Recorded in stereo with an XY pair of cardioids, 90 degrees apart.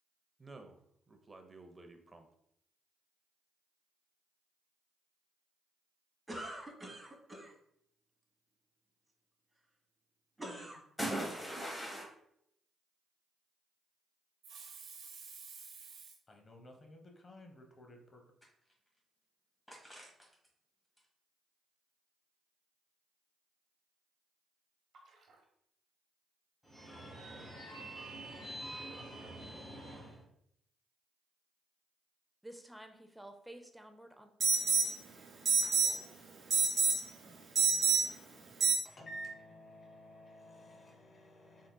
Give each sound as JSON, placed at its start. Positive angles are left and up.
{"t": 0.4, "sound": "a man speaking", "azimuth_deg": -20, "distance_m": 0.7}
{"t": 6.3, "sound": "a cough", "azimuth_deg": -10, "distance_m": 1.3}
{"t": 11.0, "sound": "a splash", "azimuth_deg": 10, "distance_m": 1.4}
{"t": 14.4, "sound": "a hiss", "azimuth_deg": -70, "distance_m": 0.8}
{"t": 16.3, "sound": "a man speaking", "azimuth_deg": 35, "distance_m": 0.8}
{"t": 18.4, "sound": "crushing", "azimuth_deg": 10, "distance_m": 1.6}
{"t": 24.9, "sound": "a splash", "azimuth_deg": -65, "distance_m": 1.0}
{"t": 26.6, "sound": "a phone ringing", "azimuth_deg": 10, "distance_m": 1.8}
{"t": 32.4, "sound": "a woman speaking", "azimuth_deg": 0, "distance_m": 0.5}
{"t": 34.4, "sound": "an alarm", "azimuth_deg": -50, "distance_m": 1.2}
{"t": 38.9, "sound": "a microwave", "azimuth_deg": 45, "distance_m": 0.8}